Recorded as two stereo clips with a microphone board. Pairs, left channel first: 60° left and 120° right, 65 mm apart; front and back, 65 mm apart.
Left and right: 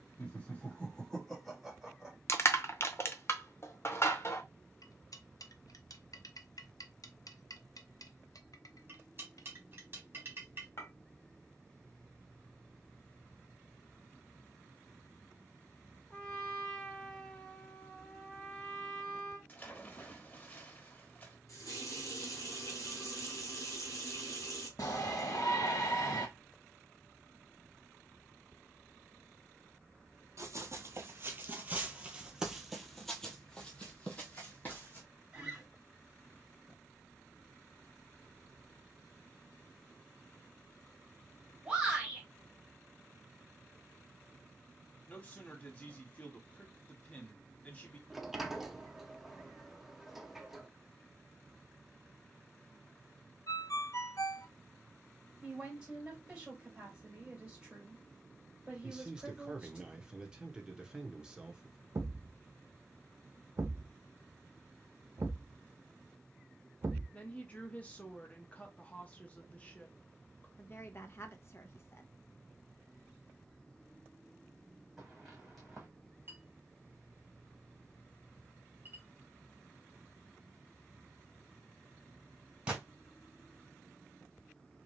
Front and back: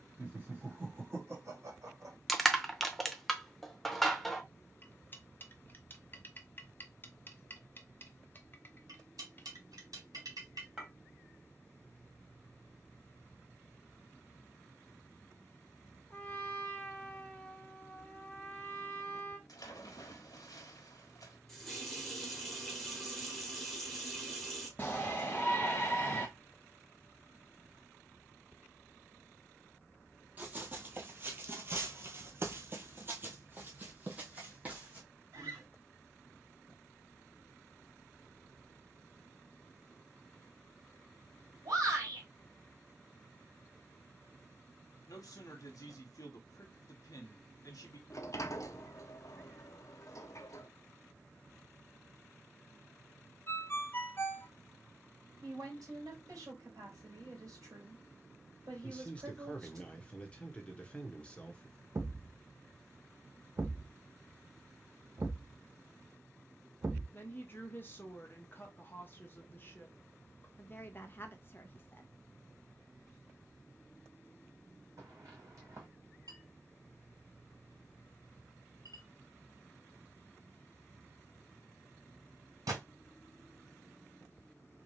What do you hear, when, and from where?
0.2 s laughter: 120° left, 1.7 m; by 2.2 s 165° left, 1.6 m
2.3 s crushing: 85° left, 0.7 m
4.8 s cutlery clinking: 55° left, 0.6 m
8.9 s cutlery clinking: 175° right, 1.7 m
10.8 s a clink: 105° left, 2.5 m
16.1 s a trumpet: 15° left, 0.8 m
19.5 s a splash: straight ahead, 1.2 m
21.5 s a running tap: 85° left, 1.5 m
24.8 s a shout: 60° left, 0.7 m
30.4 s running footsteps: 125° right, 1.3 m; by 35.1 s 115° left, 1.9 m
35.3 s a guitar: 160° left, 2.5 m
41.6 s a shout: 170° left, 2 m
45.1 s a man speaking: 5° right, 1.3 m
48.1 s a sliding door: 35° right, 0.6 m
53.5 s a ringtone: 45° left, 0.6 m
55.4 s a woman speaking: 160° left, 2.5 m
58.8 s a man speaking: 55° right, 1.0 m
62.0 s a thud: 150° right, 0.9 m
67.1 s a woman speaking: 10° left, 1.0 m
70.6 s a woman speaking: 40° left, 0.6 m
75.0 s footsteps: 145° left, 2.5 m
76.3 s a clink: straight behind, 1.9 m
82.7 s a gunshot: 165° left, 2.5 m